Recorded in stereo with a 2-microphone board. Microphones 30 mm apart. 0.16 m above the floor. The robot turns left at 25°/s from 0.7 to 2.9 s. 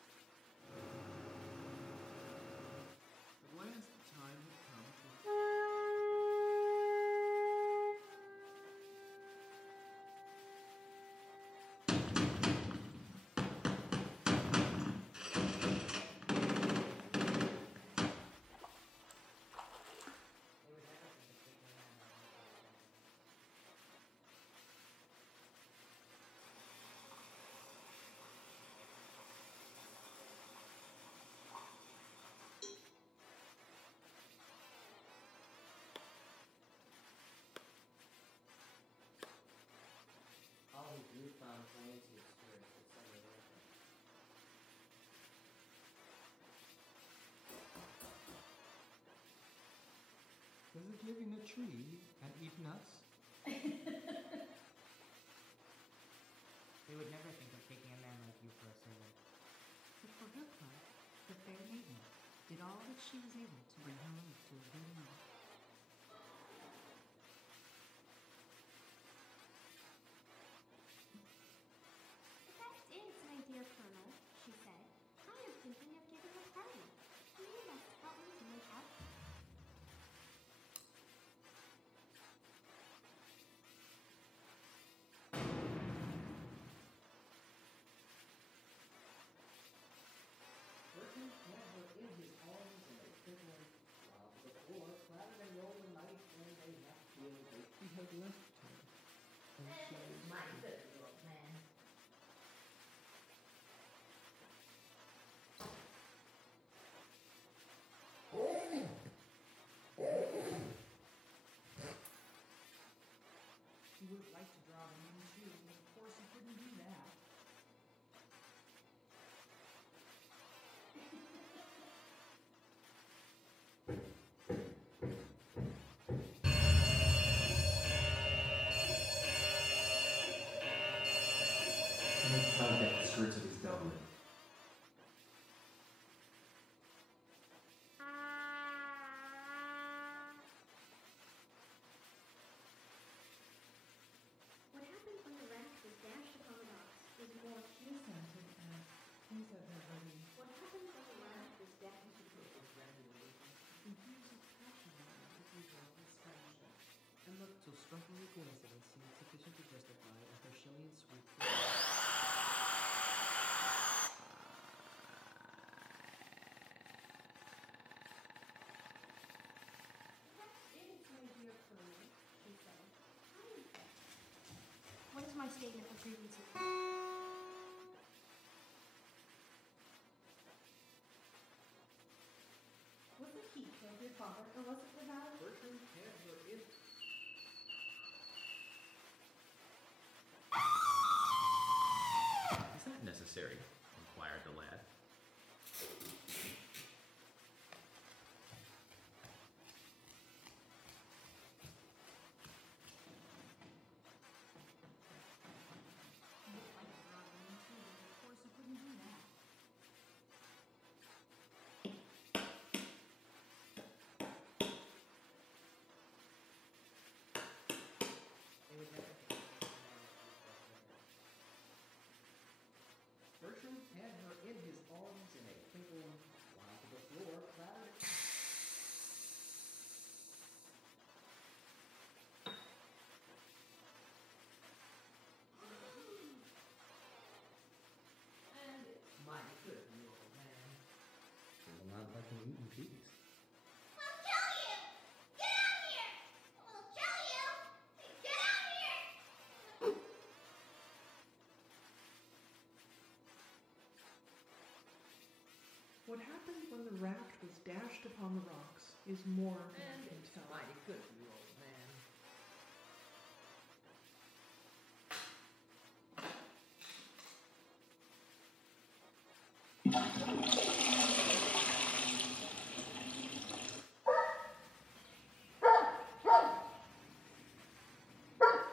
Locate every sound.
3.4 s a man speaking: centre (ahead or behind), 1.8 m
5.2 s a flute: 75° right (ahead or behind), 3 m
8.0 s a flute: 70° right (ahead or behind), 3 m
11.9 s a gunshot: 25° right (ahead or behind), 1.4 m
18.2 s a splash: 10° right (ahead or behind), 1.3 m
20.6 s a man speaking: 30° right (ahead or behind), 6 m
26.4 s boiling: 65° left (ahead or behind), 5 m
32.6 s a cowbell: 25° left (ahead or behind), 1.2 m
36.0 s chopping: centre (ahead or behind), 0.6 m
40.7 s a man speaking: 70° left (ahead or behind), 7 m
47.5 s running footsteps: 70° left (ahead or behind), 5.5 m
50.7 s a man speaking: 25° right (ahead or behind), 1.2 m
53.4 s a giggle: 65° left (ahead or behind), 9 m
56.9 s a man speaking: 20° left (ahead or behind), 1.0 m
60.0 s a woman speaking: 30° left (ahead or behind), 1.3 m
66.1 s laughter: 40° left (ahead or behind), 4 m
71.1 s a snare drum: 20° right (ahead or behind), 2 m
72.5 s a woman speaking: 30° left (ahead or behind), 1.4 m
79.0 s a thud: 20° left (ahead or behind), 1.7 m
80.8 s chewing: 50° right (ahead or behind), 0.8 m
85.3 s an explosion: 80° left, 4.5 m
90.9 s a man speaking: 10° right (ahead or behind), 6 m
97.8 s a woman speaking: 60° left (ahead or behind), 2.5 m
99.6 s a woman speaking: 80° right, 9.5 m
105.6 s a gunshot: 35° left (ahead or behind), 1.4 m
108.3 s a zipper: 60° right (ahead or behind), 1.3 m
112.0 s a dropped coin: 15° left (ahead or behind), 1.5 m
114.0 s a woman speaking: 25° right (ahead or behind), 2.5 m
120.9 s a giggle: 75° right (ahead or behind), 6.5 m
123.9 s hammering: 75° left (ahead or behind), 5.5 m
126.4 s a fire alarm: 25° right (ahead or behind), 3 m
132.2 s a man speaking: 70° right (ahead or behind), 6.5 m
138.0 s a trumpet: 45° right (ahead or behind), 1.1 m
144.7 s a woman speaking: 50° right (ahead or behind), 3 m
147.7 s a woman speaking: 25° right (ahead or behind), 4.5 m
150.4 s a woman speaking: 30° right (ahead or behind), 7 m
152.0 s a man speaking: 75° right (ahead or behind), 6 m
153.8 s a woman speaking: 60° left (ahead or behind), 3.5 m
157.6 s a man speaking: 25° right (ahead or behind), 1.4 m
161.4 s sawing: 60° left (ahead or behind), 0.6 m
164.2 s a rattle: 65° right (ahead or behind), 1.1 m
170.2 s a woman speaking: 45° left (ahead or behind), 5 m
173.7 s running footsteps: 15° right (ahead or behind), 5 m; by 176.1 s 45° right (ahead or behind), 5 m
175.1 s a woman speaking: 25° left (ahead or behind), 1.7 m
176.6 s a guitar: 45° right (ahead or behind), 7 m
183.2 s a woman speaking: 60° left (ahead or behind), 4 m
185.4 s a man speaking: 45° left (ahead or behind), 3 m
186.7 s a bird: 40° left (ahead or behind), 0.6 m
190.5 s a scream: 15° left (ahead or behind), 1.1 m
192.7 s a man speaking: 45° right (ahead or behind), 1.5 m
195.6 s tape being pulled: centre (ahead or behind), 3 m
197.7 s running footsteps: 45° right (ahead or behind), 2.5 m; by 203.0 s 70° right (ahead or behind), 5 m
203.1 s a gunshot: 85° right, 3 m
206.5 s a woman speaking: 25° right (ahead or behind), 2 m
211.8 s hammering: 55° left (ahead or behind), 1.6 m
218.7 s a man speaking: 10° right (ahead or behind), 3 m
223.4 s a man speaking: 25° left (ahead or behind), 3 m
228.0 s a hiss: 50° right (ahead or behind), 1.5 m
232.4 s a piano: 30° right (ahead or behind), 1.3 m
235.5 s breathing: centre (ahead or behind), 1.1 m
238.5 s a woman speaking: 55° left (ahead or behind), 5.5 m
241.7 s a man speaking: 60° left (ahead or behind), 1.9 m
244.0 s a shout: 35° left (ahead or behind), 3 m
249.8 s a whoosh: 40° left (ahead or behind), 0.8 m
256.1 s a woman speaking: 30° right (ahead or behind), 2.5 m
259.7 s a woman speaking: 60° right (ahead or behind), 2 m
265.1 s a crack: 70° right (ahead or behind), 5.5 m
269.9 s a toilet flushing: 60° left (ahead or behind), 0.9 m
274.1 s a dog barking: 60° left (ahead or behind), 2 m